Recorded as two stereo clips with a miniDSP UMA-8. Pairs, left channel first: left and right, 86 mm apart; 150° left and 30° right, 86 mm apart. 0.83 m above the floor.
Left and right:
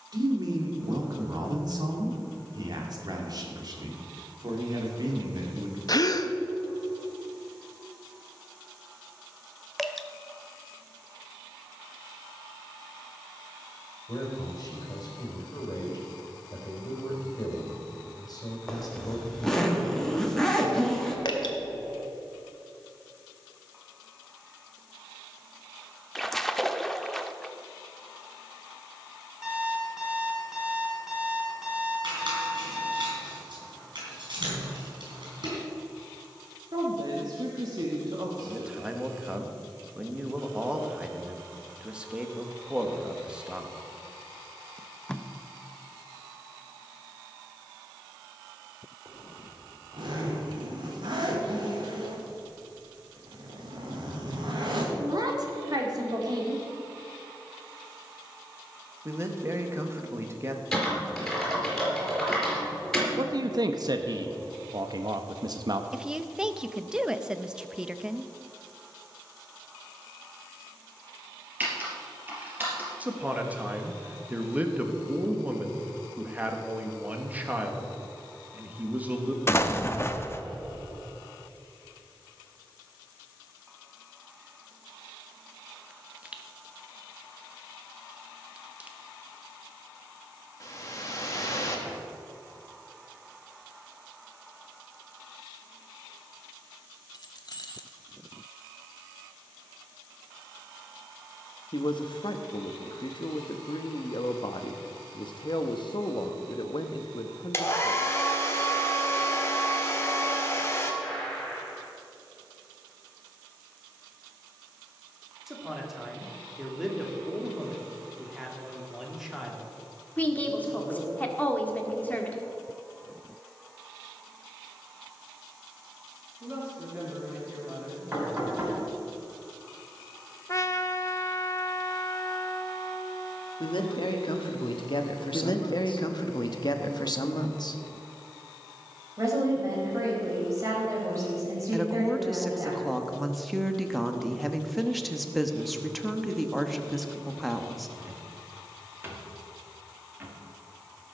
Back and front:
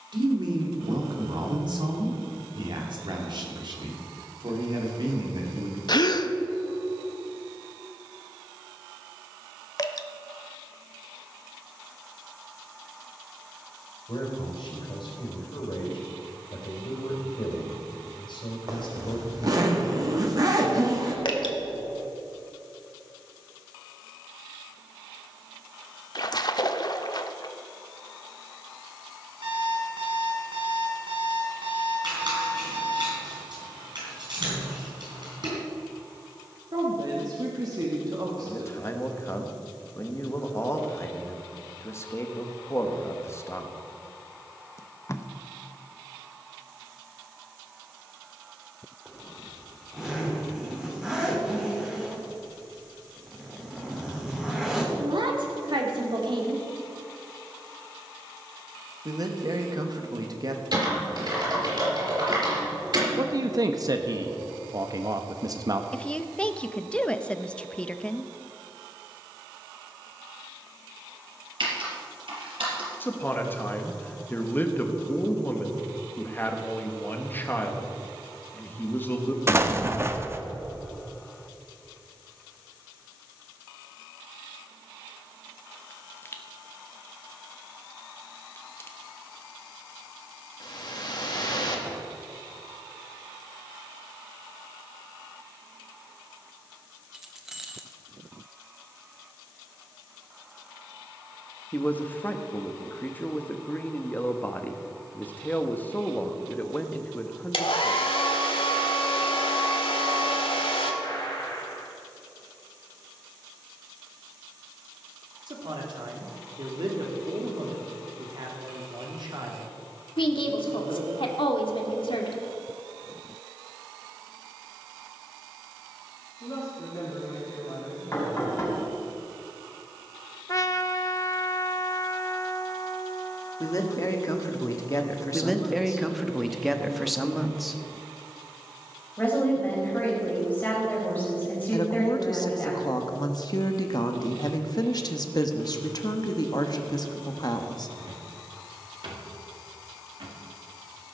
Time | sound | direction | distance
0.1 | a man speaking | 55° right | 2.5 m
5.9 | a gasp | 125° left | 0.6 m
9.8 | dripping | straight behind | 0.8 m
14.1 | a man speaking | 130° left | 3.5 m
18.7 | a zipper | 5° left | 1.8 m
21.2 | dripping | 125° left | 1.4 m
26.1 | a splash | 175° left | 0.6 m
29.4 | an alarm clock | 5° right | 4 m
32.0 | a squeak | 60° right | 5 m
36.7 | a woman speaking | 60° right | 1.6 m
38.5 | a man speaking | 165° right | 1.2 m
44.8 | tape being pulled | 165° left | 0.6 m
49.0 | a zipper | 115° right | 2.5 m
55.0 | a woman speaking | 50° right | 2 m
59.0 | a man speaking | 45° right | 1.3 m
60.7 | typing on a keyboard | 5° left | 4.5 m
63.2 | a man speaking | 65° right | 0.6 m
65.9 | a woman speaking | 155° right | 0.5 m
71.6 | typing on a keyboard | 20° right | 3.5 m
73.0 | a man speaking | 155° right | 1.3 m
79.5 | an explosion | 30° left | 0.8 m
85.9 | a pop | 160° right | 1.0 m
90.6 | a whoosh | 135° left | 1.6 m
97.1 | keys jangling | 55° left | 1.3 m
101.7 | a man speaking | 80° left | 0.9 m
107.5 | a hair dryer | 150° left | 1.4 m
111.0 | a gunshot | 165° left | 3 m
115.5 | a man speaking | 5° right | 2 m
120.2 | a woman speaking | 160° left | 1.6 m
126.4 | a woman speaking | 160° right | 4 m
128.1 | knocking | 150° right | 5 m
130.5 | a trumpet | 120° left | 0.6 m
133.6 | a man speaking | 100° left | 1.3 m
135.3 | a man speaking | 60° left | 1.0 m
139.2 | a woman speaking | 140° right | 4 m
141.7 | a woman speaking | straight behind | 1.0 m
148.0 | a cupboard door | 30° right | 1.8 m